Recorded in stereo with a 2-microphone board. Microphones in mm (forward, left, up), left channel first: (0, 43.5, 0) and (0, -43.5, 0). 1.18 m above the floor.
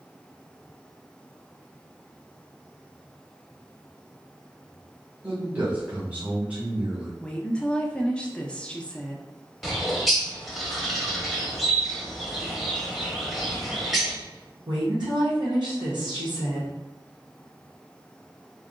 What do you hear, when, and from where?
5.2 s a man speaking: 15° right (ahead or behind), 1.4 m
7.2 s a woman speaking: 10° left (ahead or behind), 0.6 m
9.6 s a bird: centre (ahead or behind), 1.0 m
14.7 s a woman speaking: 60° right (ahead or behind), 1.1 m